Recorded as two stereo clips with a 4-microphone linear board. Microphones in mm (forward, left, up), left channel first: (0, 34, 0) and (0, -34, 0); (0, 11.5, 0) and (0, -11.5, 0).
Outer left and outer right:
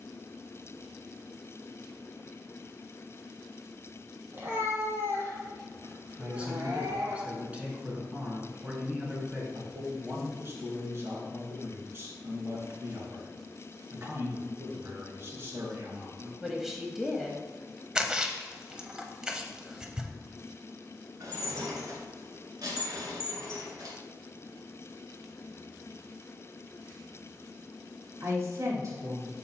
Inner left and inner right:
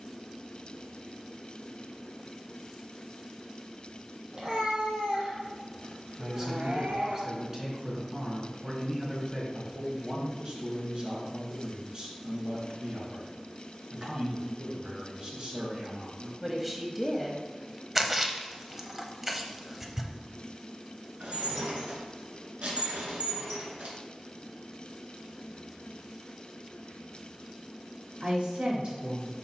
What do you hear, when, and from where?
4.3 s a cat meowing: 30° right (ahead or behind), 2 m; by 7.2 s 80° right, 1.3 m
6.2 s a man speaking: 20° right (ahead or behind), 2.5 m
9.5 s a man speaking: 40° right (ahead or behind), 2.5 m
16.4 s a woman speaking: 5° right (ahead or behind), 1.0 m
17.9 s a splash: 10° right (ahead or behind), 0.7 m
21.2 s dishes clattering: 70° right (ahead or behind), 1.9 m
28.2 s a woman speaking: 50° right (ahead or behind), 2.5 m